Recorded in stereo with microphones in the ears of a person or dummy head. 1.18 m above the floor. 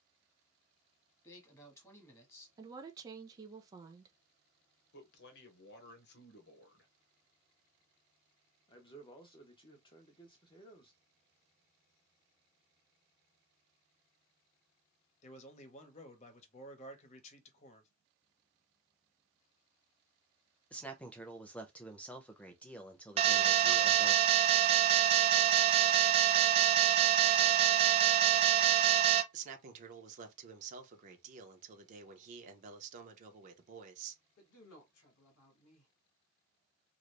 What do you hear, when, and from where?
1.2 s a man speaking: 15° left (ahead or behind), 1.5 m
2.6 s a woman speaking: 20° right (ahead or behind), 0.5 m
4.9 s a man speaking: 55° left (ahead or behind), 1.0 m
8.7 s a man speaking: 25° left (ahead or behind), 1.0 m
15.2 s a man speaking: 40° left (ahead or behind), 1.0 m
20.7 s a man speaking: 10° left (ahead or behind), 0.5 m
23.2 s an alarm: 35° right (ahead or behind), 0.5 m
29.3 s a man speaking: 45° right (ahead or behind), 1.0 m
34.4 s a man speaking: 65° left (ahead or behind), 1.4 m